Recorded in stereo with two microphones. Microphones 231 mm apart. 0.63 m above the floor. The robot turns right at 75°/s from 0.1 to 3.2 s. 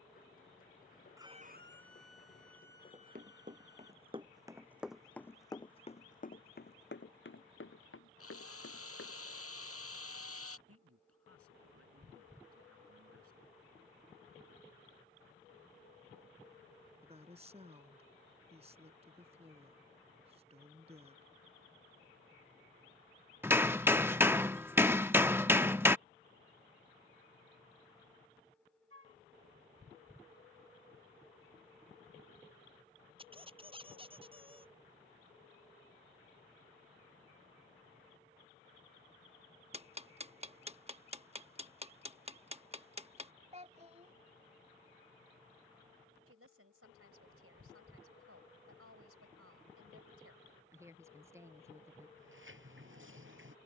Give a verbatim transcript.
Without a sound, he slipped to the floor, stone dead. She listens, sometimes with tears, sometimes with hope, but always with awe and never terror. I hear he's been staying with you at different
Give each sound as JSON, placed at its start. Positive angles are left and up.
{"t": 1.2, "sound": "a violin", "azimuth_deg": -170}
{"t": 2.9, "sound": "running footsteps", "side_deg": -25}
{"t": 8.2, "sound": "a drill", "side_deg": 80}
{"t": 10.7, "sound": "a man speaking", "side_deg": -80}
{"t": 17.0, "sound": "a woman speaking", "side_deg": -25}
{"t": 23.4, "sound": "hammering", "side_deg": -10}
{"t": 28.9, "sound": "a flute", "side_deg": -65}
{"t": 33.2, "sound": "a squeak", "side_deg": -25}
{"t": 39.7, "sound": "ticking", "side_deg": -25}
{"t": 43.5, "sound": "a child speaking", "side_deg": -30}
{"t": 46.3, "sound": "a woman speaking", "side_deg": -75}
{"t": 50.7, "sound": "a woman speaking", "side_deg": -10}
{"t": 52.2, "sound": "a sliding door", "side_deg": -60}